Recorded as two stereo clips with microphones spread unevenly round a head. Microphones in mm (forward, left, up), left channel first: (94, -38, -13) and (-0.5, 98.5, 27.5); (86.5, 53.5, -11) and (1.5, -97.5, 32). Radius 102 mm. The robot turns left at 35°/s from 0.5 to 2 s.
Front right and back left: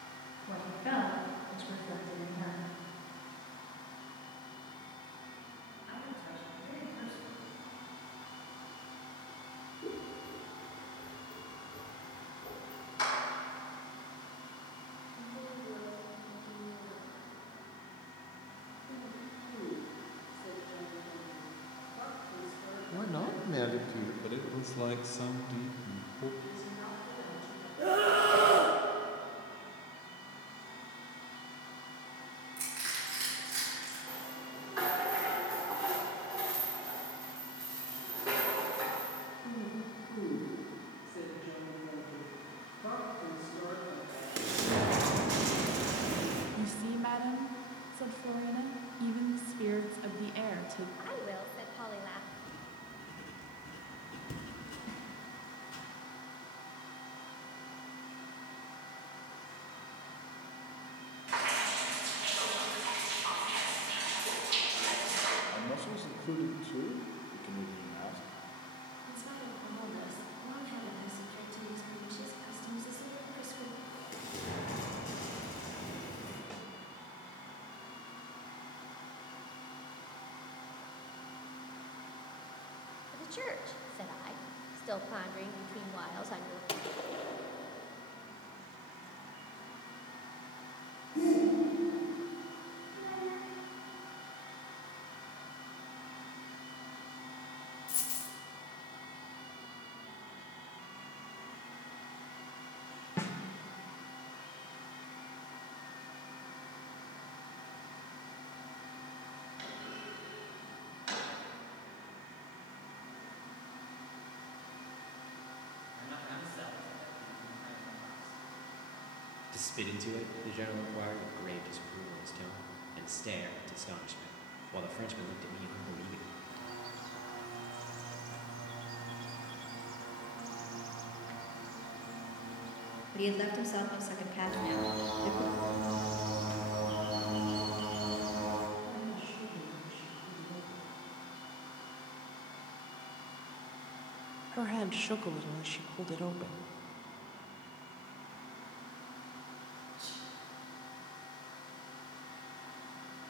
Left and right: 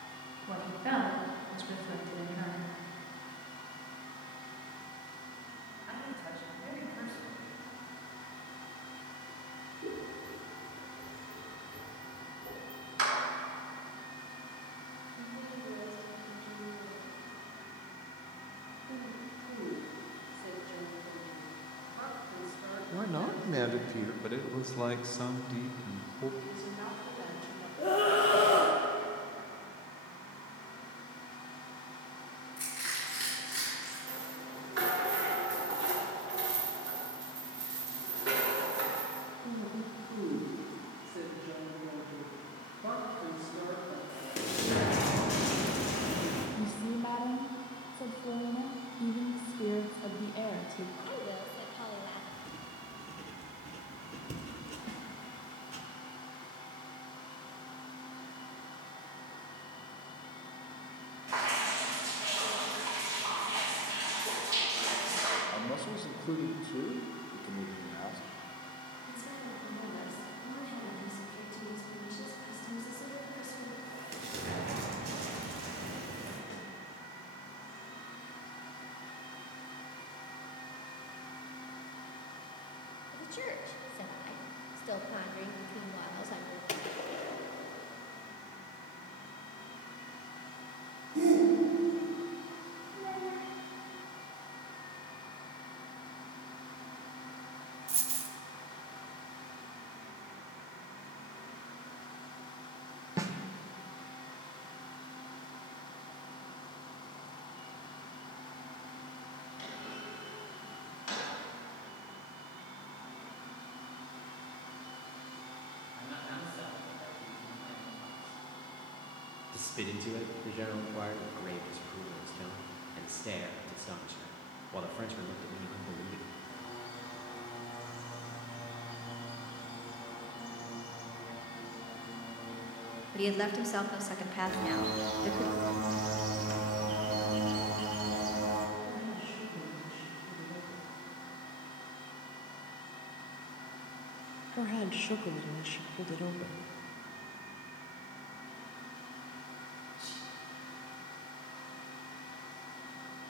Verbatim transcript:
What he felt was reflected in her. I want to touch it very personally. We're not mad at Peter, but it was like some deep important. Muscles included too? You can move your mouth. Instead of the molars, large animals subject to these pernicious customs as a purpose for the church, said I, still pondering between whiles I moved. Spit into it, the general inquired with grave disapproval in his tone, and stared with astonishment, while the Frenchman looked at me unbelieving. But he had left himself no second path now. There could... Her hand shook a little as she pulled it open.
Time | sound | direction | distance
0.5 | a woman speaking | 70° right | 1.9 m
5.9 | a man speaking | 40° right | 4 m
9.8 | scissors | 115° right | 3.5 m
13.0 | a clap | 120° right | 3 m
15.2 | a woman speaking | 120° right | 1.5 m
18.9 | a woman speaking | 105° right | 1.6 m
22.9 | a man speaking | 40° right | 0.7 m
24.2 | a man speaking | 15° right | 0.9 m
26.4 | a woman speaking | 55° right | 2 m
27.8 | a scream | 100° left | 0.7 m
32.6 | crushing | 155° left | 4 m
34.1 | a rattle | 160° right | 1.8 m
39.4 | a woman speaking | 85° right | 1.7 m
44.1 | an explosion | 115° left | 1.5 m
46.5 | a woman speaking | 120° left | 0.7 m
51.0 | a woman speaking | 15° left | 0.8 m
52.3 | writing | 80° right | 1.2 m
54.9 | a snare drum | 95° right | 1.7 m
61.3 | dripping | 160° left | 1.2 m
65.5 | a man speaking | 5° right | 1.0 m
69.1 | a woman speaking | 110° left | 1.9 m
73.8 | an explosion | 115° right | 1.6 m
76.5 | a snare drum | 45° left | 1.5 m
83.1 | a woman speaking | 25° left | 0.8 m
86.7 | a gunshot | 10° left | 0.8 m
91.2 | a shout | 90° right | 1.3 m
92.9 | a child speaking | 160° left | 0.8 m
97.9 | a dropped coin | 105° right | 0.8 m
103.2 | a snare drum | 40° right | 0.8 m
109.6 | a clunk | 120° left | 4 m
116.0 | a man speaking | 155° left | 2.5 m
119.5 | a man speaking | 145° left | 0.8 m
126.5 | a bird | 130° left | 0.6 m
133.1 | a woman speaking | 20° right | 1.3 m
134.5 | a bird | 170° right | 0.9 m
138.8 | a woman speaking | 100° left | 4.5 m
144.5 | a woman speaking | 30° left | 0.6 m
150.0 | whispering | 120° left | 3.5 m